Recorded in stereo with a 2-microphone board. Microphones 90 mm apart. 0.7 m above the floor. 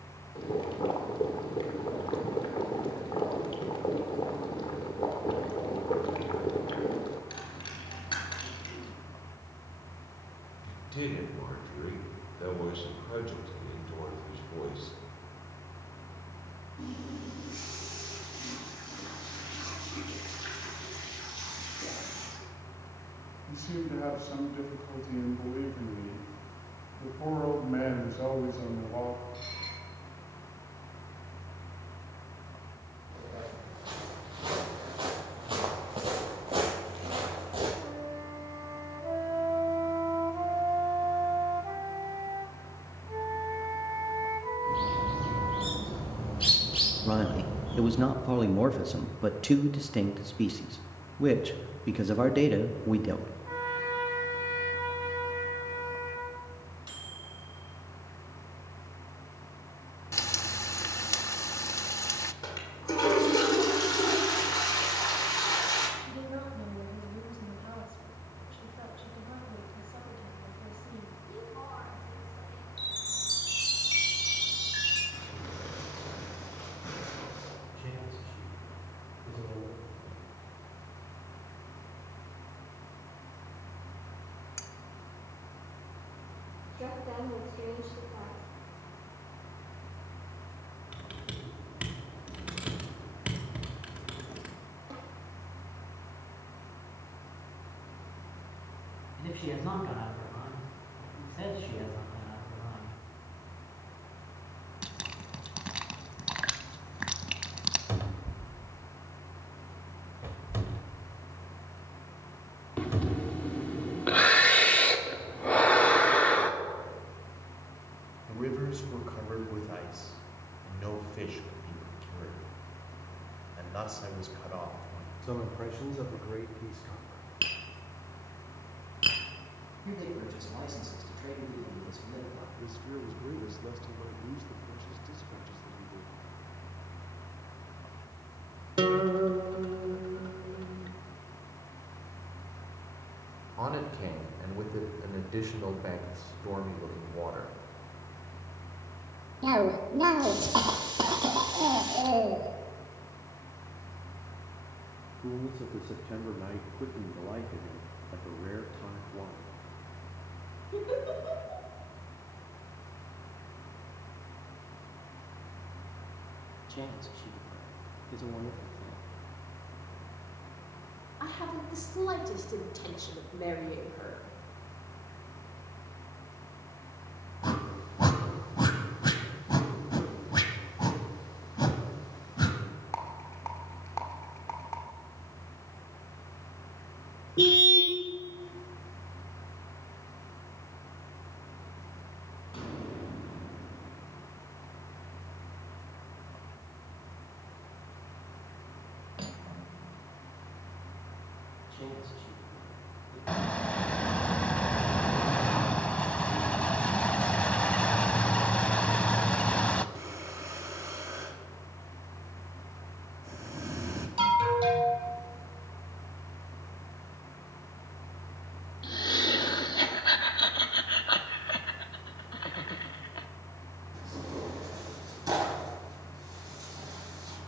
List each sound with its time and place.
0.3 s boiling: 65° left (ahead or behind), 1.6 m
7.3 s a dropped coin: 65° left (ahead or behind), 2.5 m
10.6 s a man speaking: 65° left (ahead or behind), 3 m
16.8 s a running tap: 60° left (ahead or behind), 9 m
23.5 s a man speaking: 35° left (ahead or behind), 4 m
29.3 s dishes clattering: 70° left (ahead or behind), 9 m
33.0 s footsteps: 55° right (ahead or behind), 5.5 m; by 37.7 s 80° right, 4 m
37.8 s a flute: 45° right (ahead or behind), 1.3 m
44.7 s a bird: 85° left, 5.5 m
47.0 s a man speaking: centre (ahead or behind), 0.9 m
53.5 s a trumpet: 45° right (ahead or behind), 4 m
56.9 s a microwave: 60° right (ahead or behind), 2.5 m
60.1 s frying: 30° left (ahead or behind), 0.5 m
62.4 s a toilet flushing: 45° left (ahead or behind), 2.5 m
66.0 s a woman speaking: 75° right (ahead or behind), 3.5 m
71.3 s a woman speaking: 35° left (ahead or behind), 5.5 m
72.8 s a chime: 50° right (ahead or behind), 4 m
75.1 s crumpling: 35° left (ahead or behind), 5 m
77.8 s a man speaking: 30° right (ahead or behind), 8 m
84.6 s cutlery clinking: 30° left (ahead or behind), 0.8 m
86.7 s a woman speaking: 40° right (ahead or behind), 2.5 m
90.9 s typing on a keyboard: 15° right (ahead or behind), 1.8 m
94.9 s tapping: 45° right (ahead or behind), 5.5 m
99.2 s a man speaking: 20° left (ahead or behind), 4 m
104.8 s dripping: 15° right (ahead or behind), 0.7 m
107.9 s a cupboard door: 30° right (ahead or behind), 1.0 m
112.8 s breathing: 15° left (ahead or behind), 1.2 m
118.3 s a man speaking: 5° right (ahead or behind), 2.5 m
125.2 s a man speaking: 10° left (ahead or behind), 1.5 m
127.4 s tapping: 75° right (ahead or behind), 2 m
129.8 s a man speaking: 50° right (ahead or behind), 5 m
132.6 s a man speaking: 60° right (ahead or behind), 1.6 m
138.8 s a guitar: 60° right (ahead or behind), 1.2 m
143.6 s a man speaking: 40° right (ahead or behind), 2.0 m
149.4 s a cough: 55° right (ahead or behind), 1.5 m
155.2 s a man speaking: 15° right (ahead or behind), 1.1 m
160.7 s a giggle: 70° left (ahead or behind), 3 m
166.7 s a man speaking: 50° left (ahead or behind), 1.4 m
171.2 s a woman speaking: 45° left (ahead or behind), 2 m
177.4 s a whoosh: 55° left (ahead or behind), 1.4 m
182.9 s a rattle: 35° left (ahead or behind), 1.6 m
187.4 s a car horn: 50° left (ahead or behind), 3.5 m
192.5 s an explosion: 85° left, 4 m
199.2 s cutlery clinking: 70° right (ahead or behind), 1.4 m
201.7 s a man speaking: 65° left (ahead or behind), 9 m
203.3 s a squeak: 15° left (ahead or behind), 0.6 m
209.9 s breathing: 35° right (ahead or behind), 1.6 m
214.2 s an alarm: 75° right (ahead or behind), 5 m
218.8 s laughter: 50° left (ahead or behind), 0.9 m
223.9 s tearing paper: 45° right (ahead or behind), 5.5 m